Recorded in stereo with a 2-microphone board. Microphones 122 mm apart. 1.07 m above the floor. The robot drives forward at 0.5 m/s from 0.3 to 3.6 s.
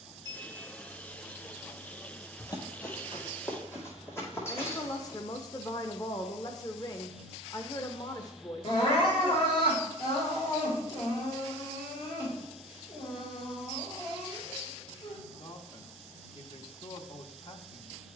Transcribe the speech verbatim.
Into the luster most divine of all, the lesser ring, I heard a modest voice. Often, if they store both passions,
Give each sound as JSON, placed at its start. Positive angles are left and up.
{"t": 0.2, "sound": "a clink", "side_deg": -30, "distance_m": 2.5}
{"t": 2.4, "sound": "running footsteps", "side_deg": 30, "distance_m": 1.3}
{"t": 4.5, "sound": "a woman speaking", "side_deg": 30, "distance_m": 0.5}
{"t": 8.6, "sound": "crying", "side_deg": 40, "distance_m": 3.0}
{"t": 15.3, "sound": "a man speaking", "side_deg": 50, "distance_m": 1.0}